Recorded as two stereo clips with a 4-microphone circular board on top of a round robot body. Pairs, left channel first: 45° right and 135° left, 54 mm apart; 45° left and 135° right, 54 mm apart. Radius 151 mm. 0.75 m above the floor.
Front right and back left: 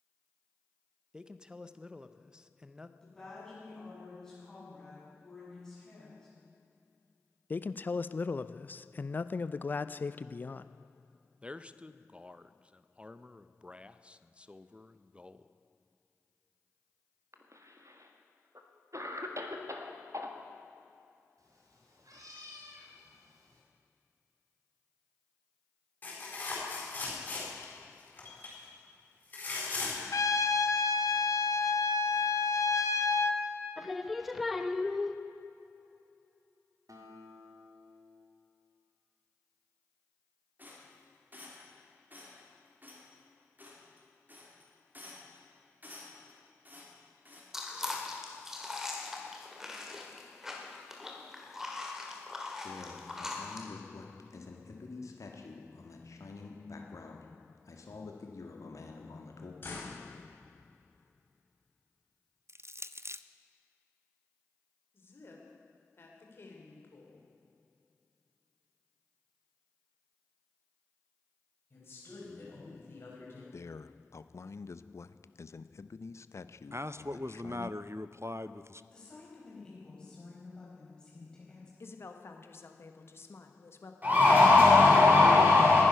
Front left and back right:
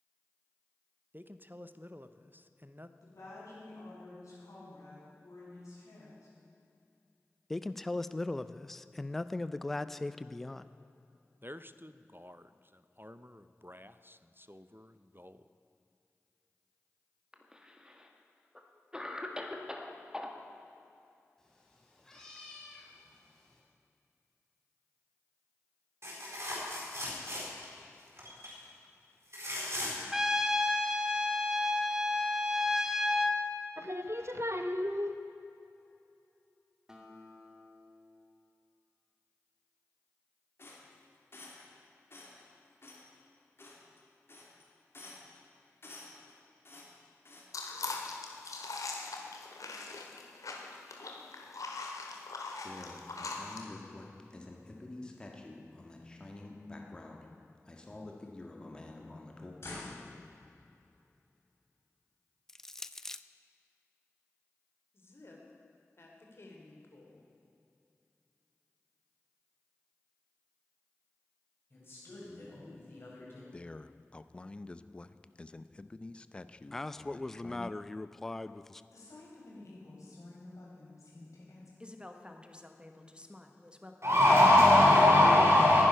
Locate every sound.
1.1 s a man speaking: 155° right, 0.9 m
3.0 s a woman speaking: 35° left, 7 m
7.5 s a man speaking: 40° right, 0.6 m
11.4 s a man speaking: 160° right, 0.7 m
17.3 s a cough: 150° left, 1.8 m
21.4 s a cat meowing: 125° left, 2 m
26.0 s tearing paper: 105° right, 4.5 m
30.1 s a trumpet: 55° right, 1.1 m
33.8 s singing: 135° right, 1.0 m
36.9 s a guitar: 145° left, 1.8 m
40.6 s a rattle: 80° left, 3 m
47.5 s chewing: 55° left, 1.5 m
52.6 s a man speaking: 30° right, 1.7 m
59.6 s a door slam: 5° left, 3.5 m
62.5 s crushing: 125° left, 0.6 m
64.9 s a woman speaking: 5° left, 2.5 m
71.7 s a woman speaking: straight ahead, 6 m
73.5 s a man speaking: 25° right, 0.6 m
76.7 s a man speaking: 125° left, 0.6 m
78.9 s a woman speaking: 30° left, 4.5 m
81.8 s a woman speaking: 70° right, 1.5 m
84.0 s a siren: 165° right, 3.5 m; by 85.8 s straight behind, 3.5 m